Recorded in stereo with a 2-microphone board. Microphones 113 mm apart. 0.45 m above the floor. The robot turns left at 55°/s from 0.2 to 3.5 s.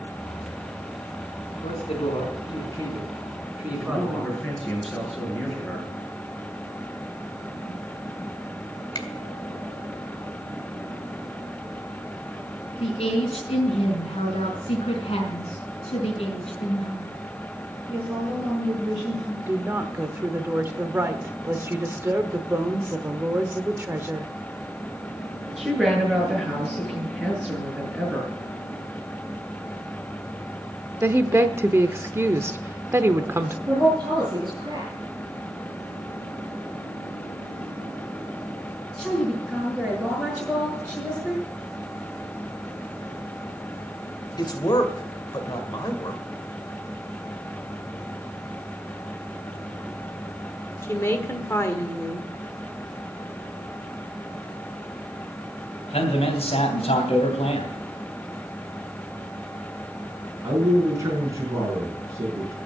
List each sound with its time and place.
1.6 s a man speaking: 90° left, 4.5 m; by 4.3 s 15° right, 4.5 m
3.7 s a man speaking: centre (ahead or behind), 5.5 m
8.9 s a finger snap: 40° left (ahead or behind), 1.6 m
12.8 s a woman speaking: 60° left (ahead or behind), 4 m
17.9 s a woman speaking: 15° right (ahead or behind), 6.5 m
19.5 s a woman speaking: 20° right (ahead or behind), 1.1 m
25.6 s a woman speaking: centre (ahead or behind), 7 m
31.0 s a woman speaking: 20° right (ahead or behind), 0.8 m
33.7 s a woman speaking: 40° right (ahead or behind), 7 m
39.0 s a woman speaking: 5° left (ahead or behind), 5.5 m
44.4 s a man speaking: 40° left (ahead or behind), 1.8 m
50.8 s a woman speaking: 25° left (ahead or behind), 1.6 m
55.9 s a man speaking: 65° left (ahead or behind), 3.5 m
60.4 s a man speaking: 30° right (ahead or behind), 5 m